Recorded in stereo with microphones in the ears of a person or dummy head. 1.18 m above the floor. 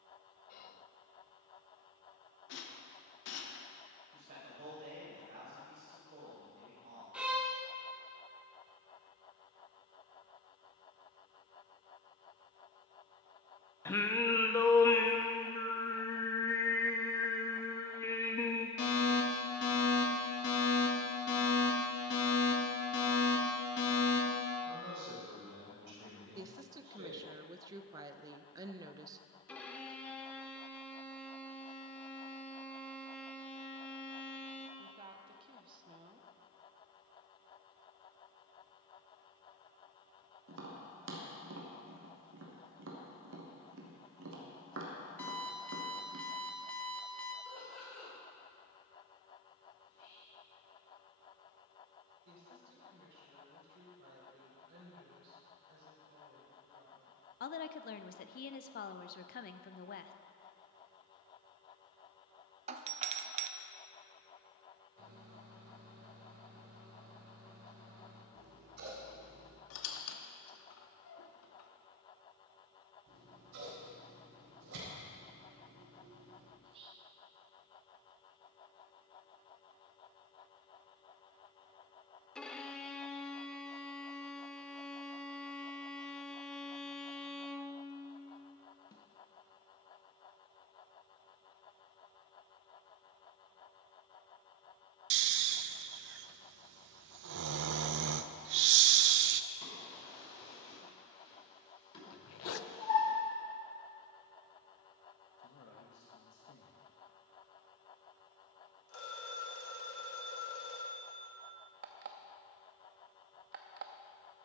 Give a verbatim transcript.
You spent the whole day with a thousand pieces of gold in Nittany Hall. The assistant commissioner withdrew quietly, unnoticed. Without the kiss, no? The assistant commissioner withdrew quietly, unnoticed, as if already forgotten. All that I could learn was that he and his followers were coming from the west. Tomorrow you will see me spinning.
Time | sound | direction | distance
0.5 | whispering | 40° left (ahead or behind) | 0.7 m
2.5 | a rattle | 60° left (ahead or behind) | 1.7 m
4.1 | a man speaking | 40° right (ahead or behind) | 5.5 m
7.1 | a violin | 15° right (ahead or behind) | 1.3 m
13.8 | singing | 25° left (ahead or behind) | 0.8 m
18.8 | a fire alarm | 55° left (ahead or behind) | 2.5 m
24.6 | a man speaking | 55° right (ahead or behind) | 5 m
26.4 | a woman speaking | 30° right (ahead or behind) | 0.6 m
29.5 | a violin | centre (ahead or behind) | 0.9 m
34.8 | a woman speaking | 30° right (ahead or behind) | 0.8 m
40.5 | tapping | 60° right (ahead or behind) | 2.0 m
45.2 | an alarm clock | centre (ahead or behind) | 1.3 m
47.5 | laughter | 10° left (ahead or behind) | 4.5 m
49.8 | whispering | 85° left | 3 m
52.2 | a woman speaking | 65° right (ahead or behind) | 4 m
57.4 | a woman speaking | 50° left (ahead or behind) | 0.6 m
62.7 | a doorbell | 25° right (ahead or behind) | 0.6 m
65.0 | a microwave | 60° right (ahead or behind) | 3 m
68.3 | scissors | 45° right (ahead or behind) | 1.9 m
69.7 | a squeak | 75° left (ahead or behind) | 1.3 m
73.1 | scissors | 65° right (ahead or behind) | 4.5 m
76.6 | whispering | 40° right (ahead or behind) | 2.5 m
82.3 | a violin | 15° left (ahead or behind) | 0.6 m
88.9 | a snare drum | 30° left (ahead or behind) | 0.8 m
95.1 | snoring | 70° right (ahead or behind) | 0.6 m
99.6 | a drawer | 20° left (ahead or behind) | 4.5 m
102.1 | a zipper | 65° left (ahead or behind) | 0.6 m
105.4 | a man speaking | 75° left (ahead or behind) | 1.2 m
108.9 | a phone ringing | 80° left | 3 m
111.8 | an alarm clock | 45° right (ahead or behind) | 0.7 m